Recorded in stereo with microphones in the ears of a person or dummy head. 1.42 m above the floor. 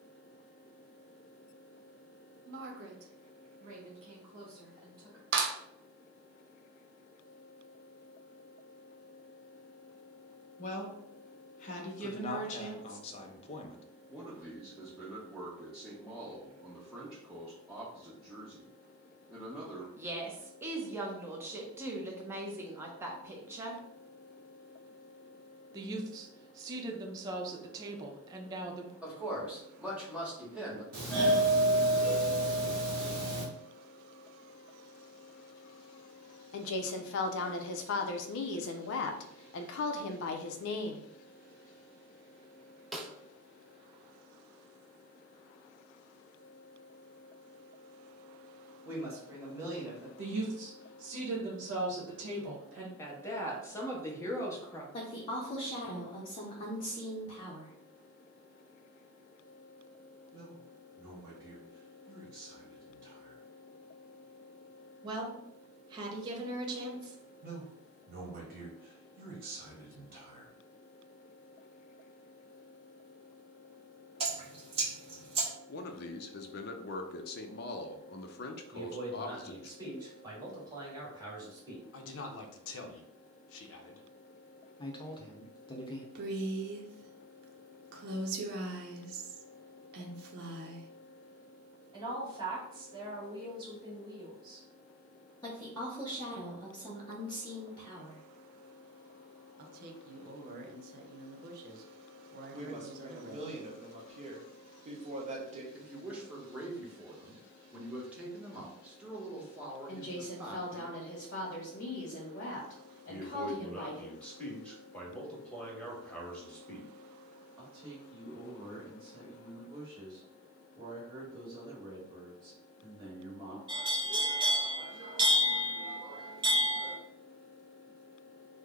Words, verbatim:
Margaret. Raven came closer and took her. Well, had he given her a chance? Outside employment. One of these has been at work at Saint Malo on the French coast opposite Jersey. And another... Yes, his young lordship do look amazing like that picture. The youths seated themselves at the table, and now the... Of course, much must depend... And Jason fell down at his father's knees and wept, and called him by his name. We must bring a million of them. The youths seated themselves at the table, and at that, some of the heroes cried. Like the awful shadow of some unseen power. No, no, my dear. We're excited and tired. Well, had he given her a chance? No, no, my dear. You're excited and tired. One of these has been at work at Saint Malo on the French coast opposite. We avoid monotony of speech by multiplying our powers of speech. I do not like to tell you, she added. I told him that if he... Breathe, close your eyes, and fly. In all facts, there are wheels within wheels. Like the awful shadow of some unseen power. I'll take you over and set you in the bushes. We must bring a million of them up here before that day. If you wish for gravy for them, when you have taken them out, stir a little flour into the pot. And Jason fell down at his father's knees and wept, and we called him by him. Speech by multiplying our powers of speech. I'll take you over and set you in the bushes, where I heard those other red birds, and then your mom.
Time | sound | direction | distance
2.5 | a woman speaking | 65° right (ahead or behind) | 0.8 m
5.3 | a clap | 65° right (ahead or behind) | 0.9 m
10.6 | a woman speaking | 45° left (ahead or behind) | 0.8 m
12.0 | a man speaking | 40° left (ahead or behind) | 0.6 m
14.1 | a man speaking | centre (ahead or behind) | 0.8 m
20.0 | a woman speaking | 15° right (ahead or behind) | 0.6 m
25.7 | a woman speaking | 20° right (ahead or behind) | 0.6 m
29.0 | a man speaking | 10° right (ahead or behind) | 1.3 m
30.9 | a doorbell | 50° right (ahead or behind) | 1.0 m
36.5 | a woman speaking | 70° left (ahead or behind) | 0.5 m
42.9 | a snare drum | centre (ahead or behind) | 0.6 m
48.9 | a woman speaking | 20° right (ahead or behind) | 1.0 m
50.2 | a woman speaking | 70° right (ahead or behind) | 1.1 m
53.0 | a woman speaking | 20° left (ahead or behind) | 0.8 m
54.9 | a woman speaking | 30° left (ahead or behind) | 0.6 m
60.3 | a man speaking | 25° right (ahead or behind) | 1.2 m
65.0 | a woman speaking | 25° right (ahead or behind) | 0.9 m
67.4 | a man speaking | 55° right (ahead or behind) | 1.7 m
74.2 | dripping | 35° right (ahead or behind) | 0.9 m
75.7 | a man speaking | 60° left (ahead or behind) | 0.6 m
78.7 | a man speaking | 25° right (ahead or behind) | 1.5 m
81.9 | a man speaking | 75° left (ahead or behind) | 0.6 m
84.8 | a man speaking | 25° left (ahead or behind) | 0.6 m
86.2 | a woman speaking | 55° right (ahead or behind) | 0.7 m
91.9 | a woman speaking | 35° right (ahead or behind) | 1.5 m
95.4 | a woman speaking | 15° left (ahead or behind) | 0.9 m
99.6 | a man speaking | 50° right (ahead or behind) | 0.9 m
102.5 | a woman speaking | 45° right (ahead or behind) | 0.9 m
105.7 | a man speaking | 5° right (ahead or behind) | 0.9 m
109.9 | a woman speaking | 60° left (ahead or behind) | 1.2 m
113.1 | a man speaking | 10° left (ahead or behind) | 1.2 m
117.6 | a man speaking | 30° right (ahead or behind) | 1.5 m
123.7 | a bell | 30° right (ahead or behind) | 0.8 m